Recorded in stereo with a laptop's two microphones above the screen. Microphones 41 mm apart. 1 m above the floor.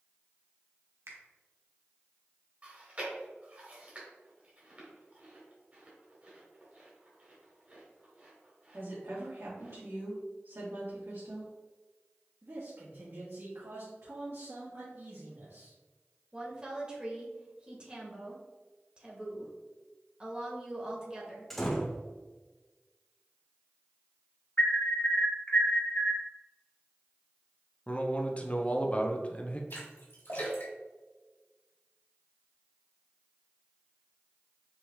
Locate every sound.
1.1 s a finger snap: 70° right (ahead or behind), 1.1 m
2.6 s chewing: 30° right (ahead or behind), 1.3 m
8.7 s a woman speaking: 80° right, 1.9 m
12.4 s a man speaking: 65° right (ahead or behind), 1.5 m
16.3 s a woman speaking: 25° right (ahead or behind), 1.3 m
21.5 s a door slam: 5° left (ahead or behind), 1.1 m
24.6 s an alarm: 30° left (ahead or behind), 1.1 m
27.9 s a man speaking: 35° left (ahead or behind), 0.5 m
29.7 s a splash: 70° left (ahead or behind), 1.6 m